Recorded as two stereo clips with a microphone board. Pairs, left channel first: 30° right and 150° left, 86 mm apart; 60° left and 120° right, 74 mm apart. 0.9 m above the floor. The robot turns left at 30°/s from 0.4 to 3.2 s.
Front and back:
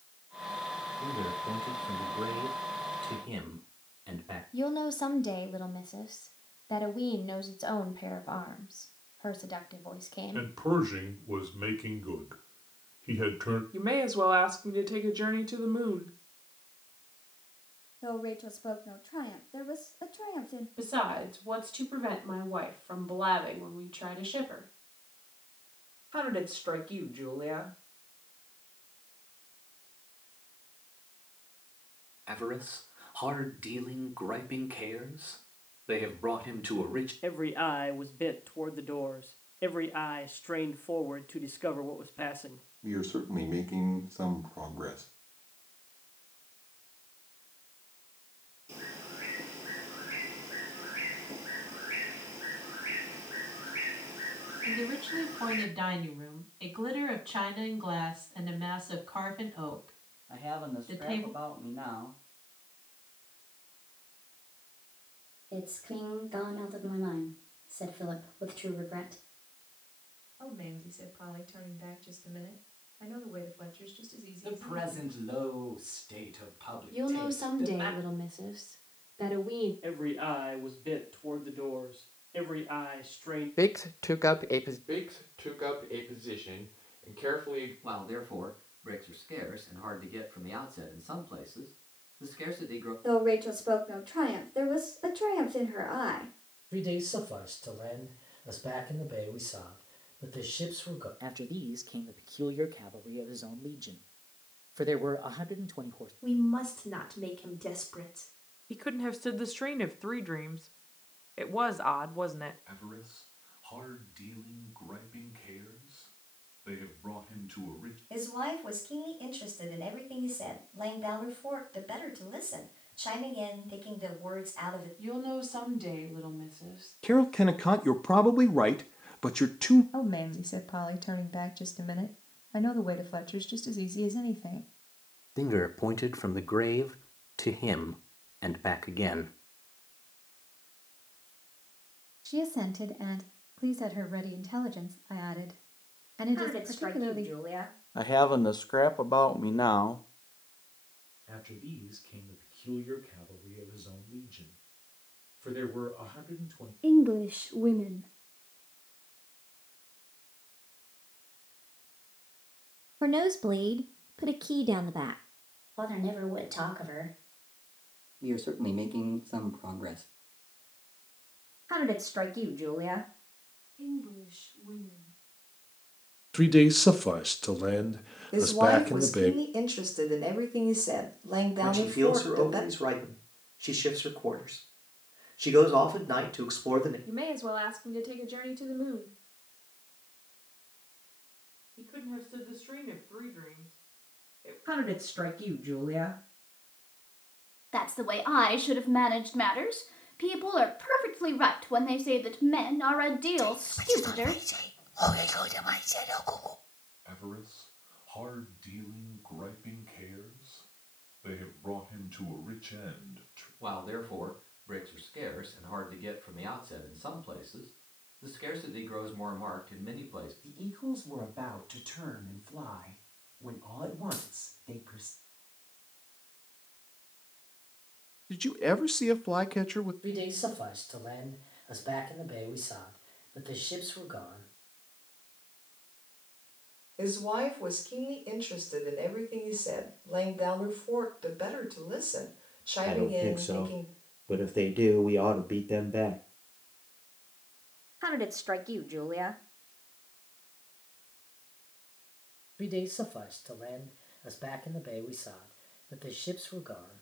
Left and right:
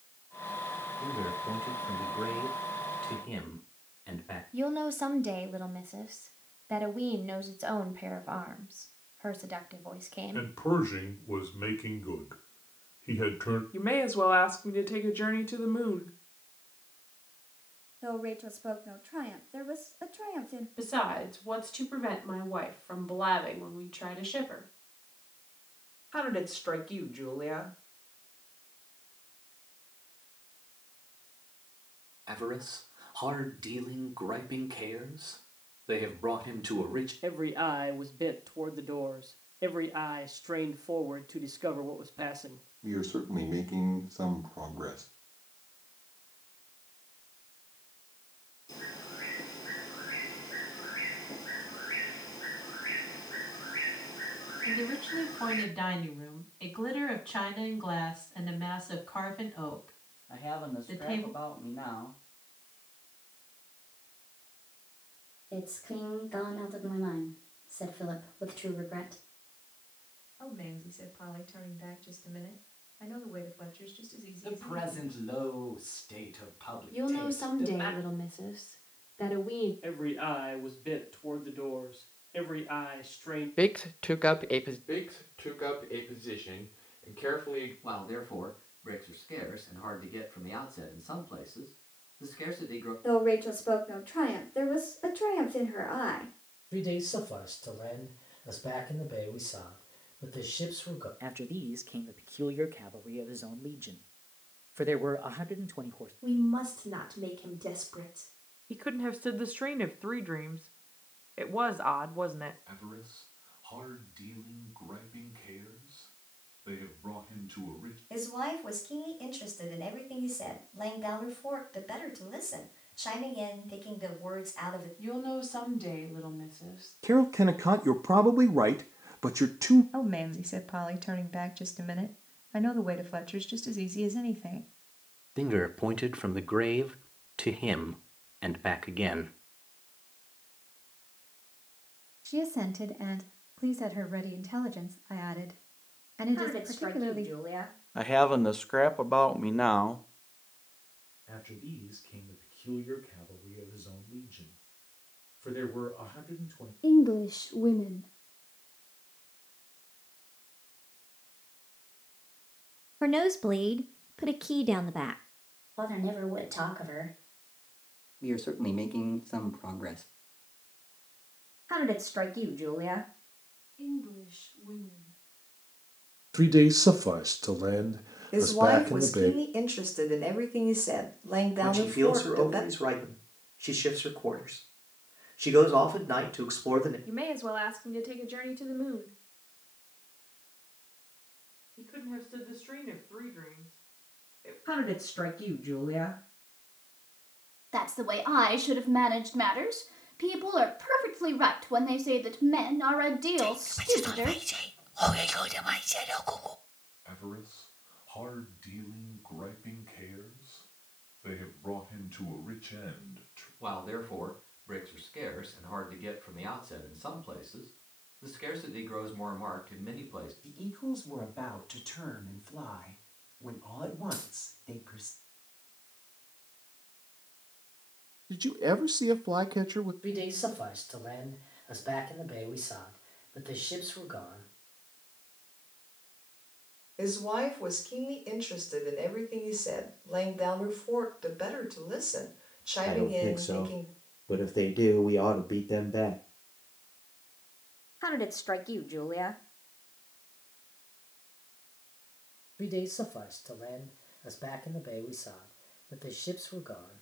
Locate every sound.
1.0 s a man speaking: 165° right, 2.5 m; by 4.4 s 130° left, 2.5 m
4.5 s a woman speaking: 60° right, 1.4 m
10.3 s a man speaking: 110° left, 2 m
13.7 s a woman speaking: 120° left, 1.4 m
18.0 s a woman speaking: 60° right, 1.5 m
20.8 s a woman speaking: 145° left, 3.5 m
26.1 s a woman speaking: 150° left, 2.5 m
32.3 s a man speaking: 140° right, 2.0 m
37.2 s a man speaking: 95° right, 0.9 m
42.8 s a man speaking: 155° right, 2.0 m
48.7 s a bird: 100° left, 3 m
54.6 s a woman speaking: 130° left, 6 m
60.3 s a man speaking: 110° left, 4 m
65.5 s a woman speaking: 135° left, 4.5 m
70.4 s a woman speaking: 130° left, 5.5 m
74.4 s a man speaking: 130° left, 5.5 m
76.9 s a woman speaking: 125° left, 2.5 m
79.8 s a man speaking: 145° left, 5 m
83.6 s a man speaking: 5° right, 0.6 m
84.9 s a man speaking: 125° left, 3 m
87.8 s a man speaking: 105° left, 4.5 m
93.0 s a woman speaking: 125° left, 3.5 m
96.7 s a man speaking: 100° left, 5 m
101.2 s a man speaking: 175° right, 0.8 m
106.2 s a woman speaking: 115° right, 2 m
108.7 s a woman speaking: 120° right, 0.7 m
112.7 s a man speaking: 135° right, 3.5 m
118.1 s a woman speaking: 150° left, 5 m
125.0 s a woman speaking: 130° left, 5.5 m
127.0 s a man speaking: 110° right, 0.6 m
129.9 s a woman speaking: 45° right, 1.1 m
135.4 s a man speaking: 50° right, 0.6 m
142.2 s a woman speaking: 170° right, 1.2 m
146.3 s a woman speaking: 155° right, 3 m
147.9 s a man speaking: 20° right, 0.6 m
151.3 s a man speaking: 115° left, 3.5 m
156.8 s a woman speaking: 80° left, 0.5 m
163.0 s a woman speaking: 155° left, 0.6 m
165.8 s a woman speaking: 165° right, 3 m
168.2 s a man speaking: 135° left, 1.6 m
171.7 s a woman speaking: 165° right, 1.3 m
173.8 s a woman speaking: 135° left, 5.5 m
176.3 s a man speaking: 120° right, 0.7 m
178.3 s a woman speaking: straight behind, 2.5 m
181.6 s a man speaking: 170° right, 2.5 m
187.1 s a woman speaking: 175° left, 1.7 m
191.8 s a woman speaking: 160° left, 4 m
194.7 s a woman speaking: 105° left, 4.5 m
197.7 s a woman speaking: 100° right, 1.6 m
203.4 s whispering: 35° right, 0.5 m
207.1 s a man speaking: 120° left, 4.5 m
213.6 s a man speaking: 160° left, 4.5 m
220.4 s a woman speaking: 145° left, 4.5 m
224.1 s a dropped coin: 145° right, 3 m
228.3 s a man speaking: 115° right, 0.6 m
230.0 s a man speaking: 170° left, 3.5 m
237.0 s a woman speaking: 160° left, 4 m
242.8 s a man speaking: 90° left, 2.5 m
248.0 s a woman speaking: 100° left, 1.0 m
252.6 s a man speaking: 75° left, 1.0 m